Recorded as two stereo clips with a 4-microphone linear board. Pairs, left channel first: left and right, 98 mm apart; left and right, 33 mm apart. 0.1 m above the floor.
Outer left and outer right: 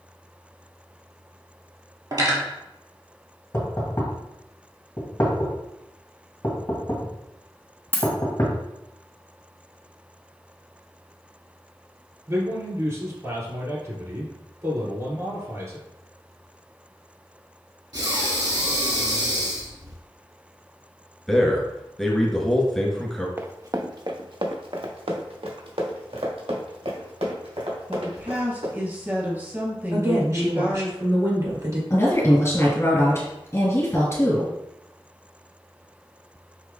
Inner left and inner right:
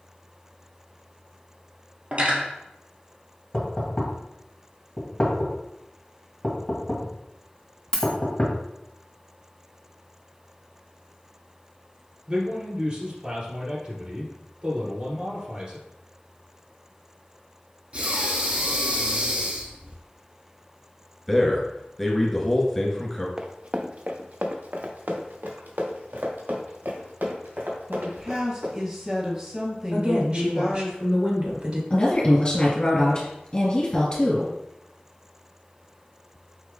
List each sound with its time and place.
2.1 s cutlery clinking: 45° right (ahead or behind), 1.4 m
3.5 s knocking: 35° left (ahead or behind), 1.5 m
7.9 s a dropped coin: 25° left (ahead or behind), 1.1 m
12.3 s a man speaking: 30° right (ahead or behind), 1.9 m
17.9 s breathing: 45° right (ahead or behind), 1.4 m
21.3 s a man speaking: 5° left (ahead or behind), 1.1 m
23.4 s running footsteps: 25° right (ahead or behind), 0.6 m; by 28.7 s 85° right, 3 m
27.9 s a woman speaking: 15° right (ahead or behind), 1.5 m
29.9 s a woman speaking: 35° right (ahead or behind), 1.9 m
31.9 s a woman speaking: 30° left (ahead or behind), 1.8 m